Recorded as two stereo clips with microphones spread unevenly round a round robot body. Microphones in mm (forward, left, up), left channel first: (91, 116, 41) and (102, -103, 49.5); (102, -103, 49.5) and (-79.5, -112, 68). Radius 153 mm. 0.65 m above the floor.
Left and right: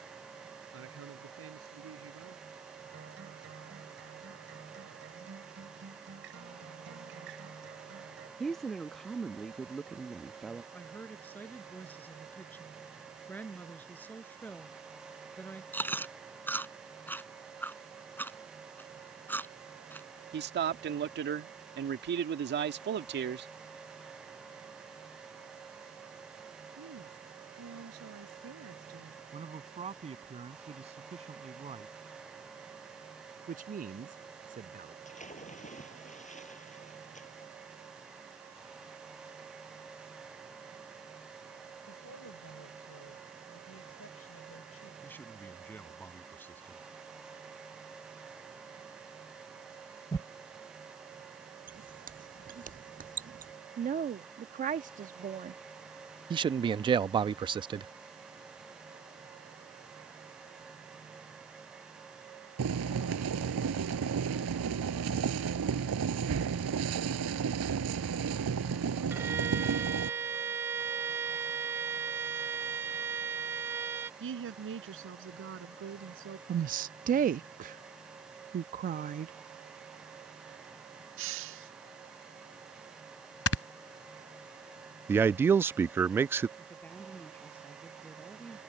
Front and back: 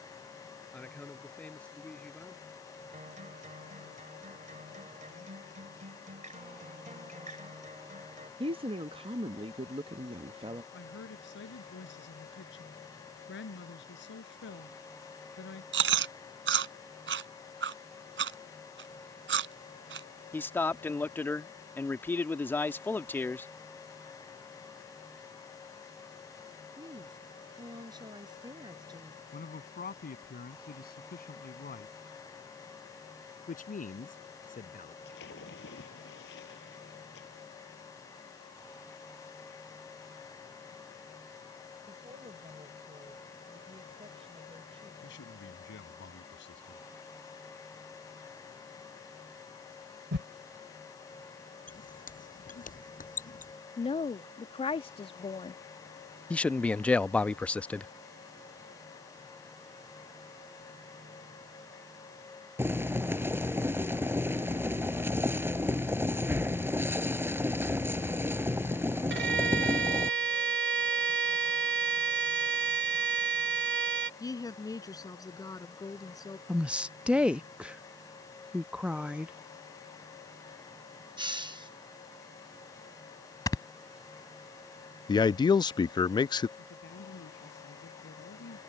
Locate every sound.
0.7 s a man speaking: 80° right
2.9 s a guitar: 130° right
8.4 s a woman speaking: 175° left
10.7 s a woman speaking: 10° left
15.7 s chewing: 175° left
20.3 s a man speaking: 70° right
26.8 s a woman speaking: 110° right
29.3 s a man speaking: 30° right
33.5 s a man speaking: 35° right
35.0 s a splash: 40° left
41.9 s a woman speaking: 115° left
45.0 s a man speaking: 10° left
50.1 s a whoosh: 170° left
51.7 s a squeak: 35° right
53.8 s a woman speaking: 40° right
56.3 s a man speaking: 55° right
62.6 s boiling: 100° right
69.1 s a violin: 170° right
74.2 s a woman speaking: 65° right
76.5 s a woman speaking: 90° right
81.2 s a hiss: 110° right
83.5 s snoring: 80° left
85.1 s a man speaking: 10° right
86.6 s a woman speaking: 10° left